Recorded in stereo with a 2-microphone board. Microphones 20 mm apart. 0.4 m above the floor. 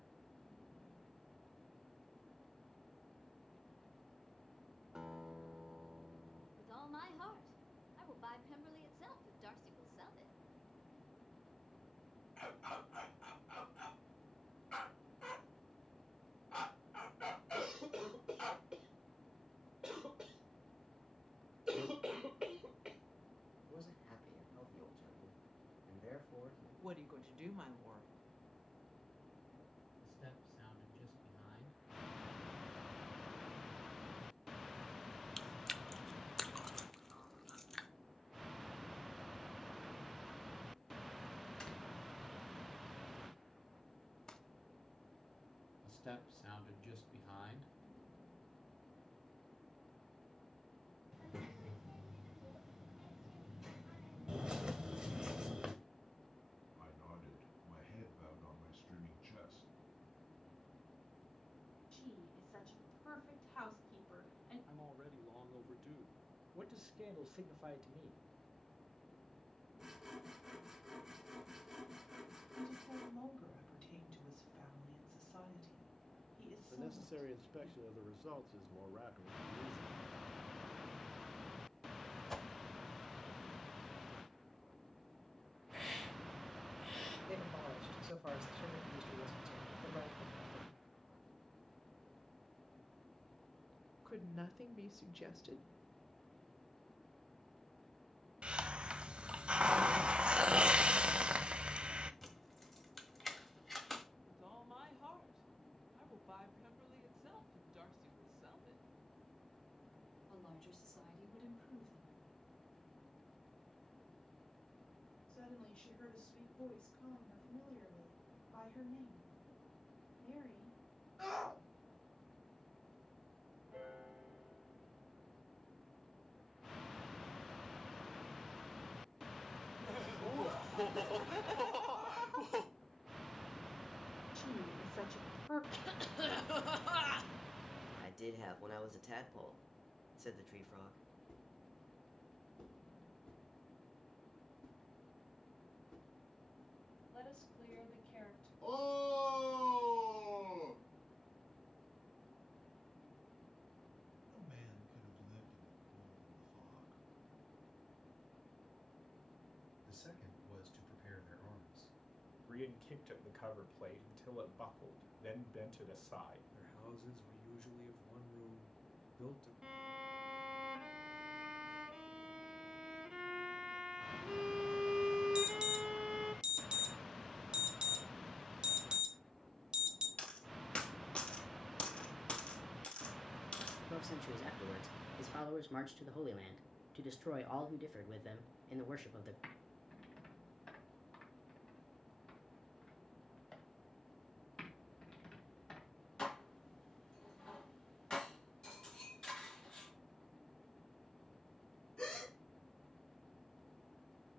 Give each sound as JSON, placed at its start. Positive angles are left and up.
{"t": 5.0, "sound": "a guitar", "side_deg": -35, "distance_m": 0.5}
{"t": 6.6, "sound": "a woman speaking", "side_deg": 20, "distance_m": 1.0}
{"t": 12.4, "sound": "a dog barking", "side_deg": 50, "distance_m": 3.5}
{"t": 17.5, "sound": "a cough", "side_deg": -30, "distance_m": 1.5}
{"t": 23.7, "sound": "a man speaking", "side_deg": 30, "distance_m": 3.5}
{"t": 26.8, "sound": "a woman speaking", "side_deg": -40, "distance_m": 0.9}
{"t": 30.0, "sound": "a man speaking", "side_deg": 40, "distance_m": 5.0}
{"t": 35.4, "sound": "chewing", "side_deg": 15, "distance_m": 0.5}
{"t": 41.6, "sound": "snoring", "side_deg": 35, "distance_m": 2.0}
{"t": 44.3, "sound": "crumpling", "side_deg": 40, "distance_m": 0.6}
{"t": 45.8, "sound": "a man speaking", "side_deg": 40, "distance_m": 2.0}
{"t": 51.1, "sound": "a child speaking", "side_deg": -5, "distance_m": 1.0}
{"t": 54.3, "sound": "a bird", "side_deg": -45, "distance_m": 1.6}
{"t": 56.8, "sound": "a man speaking", "side_deg": 0, "distance_m": 3.0}
{"t": 61.9, "sound": "a woman speaking", "side_deg": 40, "distance_m": 3.5}
{"t": 64.7, "sound": "a man speaking", "side_deg": 0, "distance_m": 0.8}
{"t": 66.5, "sound": "a man speaking", "side_deg": -30, "distance_m": 1.0}
{"t": 69.8, "sound": "sawing", "side_deg": -25, "distance_m": 1.2}
{"t": 72.5, "sound": "a woman speaking", "side_deg": 40, "distance_m": 3.5}
{"t": 76.7, "sound": "a man speaking", "side_deg": -15, "distance_m": 0.8}
{"t": 82.3, "sound": "a whoosh", "side_deg": 15, "distance_m": 0.8}
{"t": 85.7, "sound": "a hiss", "side_deg": 5, "distance_m": 3.0}
{"t": 87.3, "sound": "a man speaking", "side_deg": -30, "distance_m": 1.6}
{"t": 94.0, "sound": "a woman speaking", "side_deg": -5, "distance_m": 0.8}
{"t": 98.4, "sound": "a hiss", "side_deg": -70, "distance_m": 0.5}
{"t": 102.2, "sound": "keys jangling", "side_deg": 5, "distance_m": 1.4}
{"t": 104.3, "sound": "a woman speaking", "side_deg": -25, "distance_m": 1.2}
{"t": 110.3, "sound": "a woman speaking", "side_deg": 10, "distance_m": 2.5}
{"t": 115.3, "sound": "a woman speaking", "side_deg": 55, "distance_m": 1.9}
{"t": 121.2, "sound": "a shout", "side_deg": -10, "distance_m": 1.4}
{"t": 123.7, "sound": "a piano", "side_deg": -55, "distance_m": 1.1}
{"t": 129.8, "sound": "laughter", "side_deg": 0, "distance_m": 0.9}
{"t": 134.3, "sound": "a woman speaking", "side_deg": 35, "distance_m": 1.1}
{"t": 135.7, "sound": "a cough", "side_deg": 20, "distance_m": 0.9}
{"t": 138.0, "sound": "a man speaking", "side_deg": -10, "distance_m": 1.1}
{"t": 141.3, "sound": "a whoosh", "side_deg": 50, "distance_m": 2.5}
{"t": 147.1, "sound": "a woman speaking", "side_deg": 65, "distance_m": 2.5}
{"t": 148.6, "sound": "a shout", "side_deg": 45, "distance_m": 3.5}
{"t": 154.3, "sound": "a man speaking", "side_deg": -45, "distance_m": 2.5}
{"t": 159.8, "sound": "a man speaking", "side_deg": 35, "distance_m": 5.0}
{"t": 162.5, "sound": "a man speaking", "side_deg": 25, "distance_m": 1.2}
{"t": 166.5, "sound": "a man speaking", "side_deg": 45, "distance_m": 1.0}
{"t": 169.6, "sound": "a violin", "side_deg": -40, "distance_m": 0.8}
{"t": 175.3, "sound": "an alarm", "side_deg": -50, "distance_m": 1.1}
{"t": 180.2, "sound": "a dropped coin", "side_deg": 80, "distance_m": 1.6}
{"t": 183.9, "sound": "a man speaking", "side_deg": 0, "distance_m": 0.9}
{"t": 189.4, "sound": "typing on a keyboard", "side_deg": 30, "distance_m": 2.5}
{"t": 194.6, "sound": "typing on a keyboard", "side_deg": 35, "distance_m": 2.5}
{"t": 196.2, "sound": "dishes clattering", "side_deg": 35, "distance_m": 3.5}
{"t": 202.0, "sound": "a gasp", "side_deg": 55, "distance_m": 3.0}